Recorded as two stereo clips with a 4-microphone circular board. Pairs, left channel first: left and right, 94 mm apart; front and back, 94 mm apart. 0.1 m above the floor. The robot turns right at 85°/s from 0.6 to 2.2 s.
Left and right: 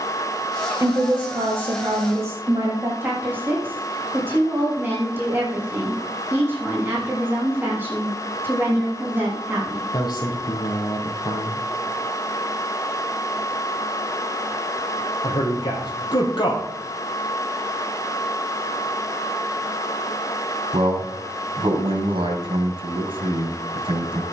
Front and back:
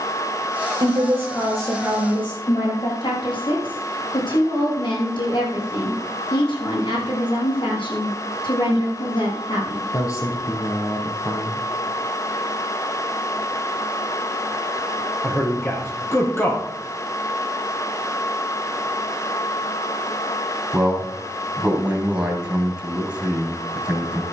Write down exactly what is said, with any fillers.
Into this house of values Martha chapter six. The two old men do everything, each one after his own fashion, to render Cosette happy. I was thinking that all the time. I heard him gasp, "Good God!" Well, but when will I come to live for you, if anything?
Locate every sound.
0.8 s a woman speaking: 150° right, 7.5 m; by 2.9 s 30° right, 7.5 m
3.0 s a woman speaking: 20° right, 5.5 m
9.9 s a man speaking: 50° left, 3 m
15.2 s a man speaking: 60° left, 3.5 m
20.7 s a man speaking: 100° right, 4 m